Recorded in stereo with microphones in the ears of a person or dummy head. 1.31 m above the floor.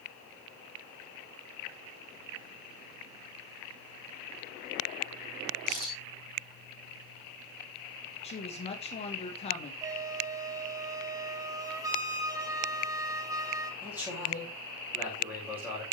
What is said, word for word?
She was much longer coming. I'll try. Laughed the Rainbow's daughter.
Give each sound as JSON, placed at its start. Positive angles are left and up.
{"t": 5.7, "sound": "a camera shutter", "side_deg": -80, "distance_m": 3.5}
{"t": 8.2, "sound": "a woman speaking", "side_deg": 30, "distance_m": 1.6}
{"t": 9.8, "sound": "a flute", "side_deg": -15, "distance_m": 0.6}
{"t": 13.8, "sound": "a man speaking", "side_deg": -10, "distance_m": 4.5}